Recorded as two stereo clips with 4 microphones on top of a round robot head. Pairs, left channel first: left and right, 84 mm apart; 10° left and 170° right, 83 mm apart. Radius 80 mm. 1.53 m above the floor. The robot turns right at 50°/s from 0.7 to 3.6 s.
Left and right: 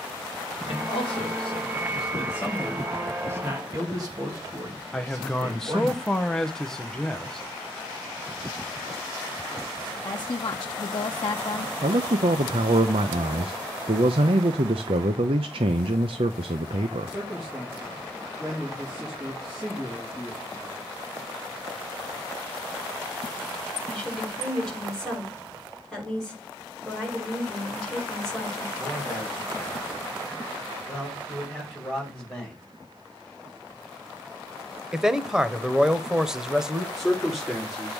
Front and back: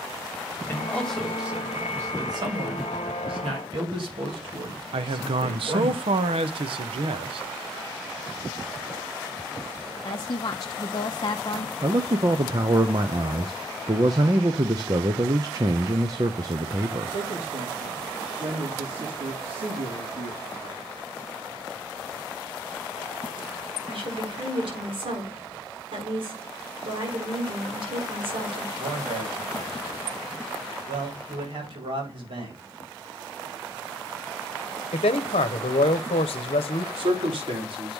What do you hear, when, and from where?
0.7 s a man speaking: 70° left, 3 m; by 5.9 s 145° right, 3 m
4.9 s a man speaking: 175° left, 0.7 m
10.1 s a woman speaking: 50° left, 0.6 m
11.8 s a man speaking: 115° right, 0.6 m
17.1 s a man speaking: 165° right, 3 m
23.9 s a woman speaking: straight behind, 7 m
28.8 s a man speaking: straight behind, 5 m
34.9 s a man speaking: 5° right, 0.9 m
37.0 s a man speaking: 175° right, 3 m